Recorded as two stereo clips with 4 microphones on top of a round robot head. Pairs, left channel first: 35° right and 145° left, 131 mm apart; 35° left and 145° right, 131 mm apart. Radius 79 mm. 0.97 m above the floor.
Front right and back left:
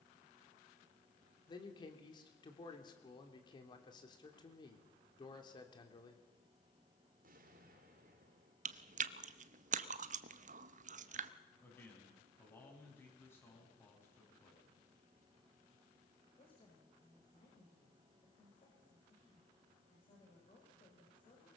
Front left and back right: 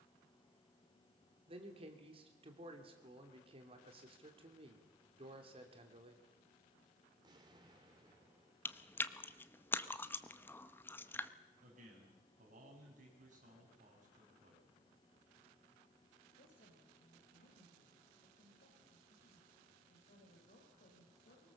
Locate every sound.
1.5 s a man speaking: 95° right, 3 m
7.2 s an explosion: 160° left, 3 m
8.7 s chewing: 110° left, 0.7 m
11.6 s a man speaking: 110° right, 6.5 m
16.4 s a woman speaking: 15° left, 5.5 m